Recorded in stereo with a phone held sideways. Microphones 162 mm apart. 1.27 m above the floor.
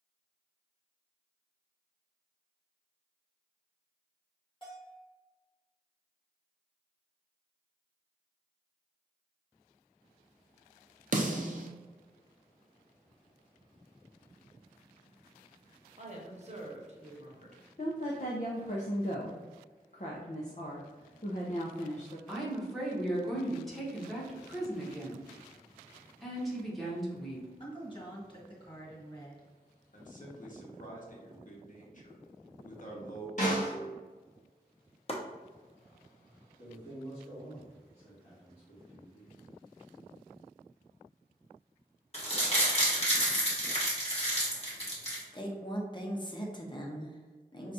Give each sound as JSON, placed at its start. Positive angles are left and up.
{"t": 4.6, "sound": "a bell", "side_deg": 30, "distance_m": 1.3}
{"t": 11.1, "sound": "a snare drum", "side_deg": -55, "distance_m": 0.5}
{"t": 16.0, "sound": "a woman speaking", "side_deg": -45, "distance_m": 0.9}
{"t": 17.8, "sound": "a woman speaking", "side_deg": 50, "distance_m": 0.5}
{"t": 22.3, "sound": "a woman speaking", "side_deg": 0, "distance_m": 1.1}
{"t": 27.6, "sound": "a woman speaking", "side_deg": 30, "distance_m": 1.2}
{"t": 29.9, "sound": "a man speaking", "side_deg": 55, "distance_m": 0.9}
{"t": 33.4, "sound": "a snare drum", "side_deg": 50, "distance_m": 1.7}
{"t": 35.1, "sound": "chopping", "side_deg": 40, "distance_m": 0.6}
{"t": 36.6, "sound": "a man speaking", "side_deg": 35, "distance_m": 1.8}
{"t": 42.1, "sound": "crumpling", "side_deg": 40, "distance_m": 1.2}
{"t": 45.3, "sound": "a woman speaking", "side_deg": 30, "distance_m": 0.7}